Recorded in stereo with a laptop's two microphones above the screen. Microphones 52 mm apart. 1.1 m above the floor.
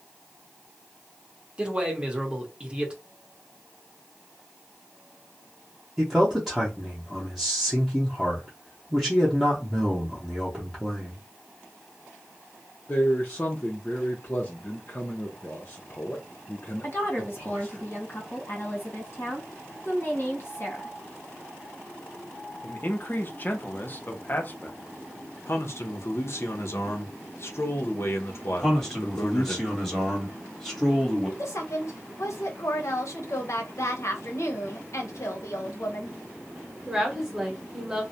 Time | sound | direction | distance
1.6 | a man speaking | 20° right (ahead or behind) | 1.0 m
6.0 | a man speaking | centre (ahead or behind) | 0.6 m
12.9 | a man speaking | 35° left (ahead or behind) | 0.6 m
16.8 | a woman speaking | 45° left (ahead or behind) | 1.4 m
22.6 | a man speaking | 35° left (ahead or behind) | 0.7 m
25.5 | a man speaking | 55° left (ahead or behind) | 0.6 m
28.6 | a man speaking | 5° left (ahead or behind) | 1.2 m
31.4 | a woman speaking | 65° left (ahead or behind) | 0.8 m
36.9 | a woman speaking | 5° right (ahead or behind) | 1.3 m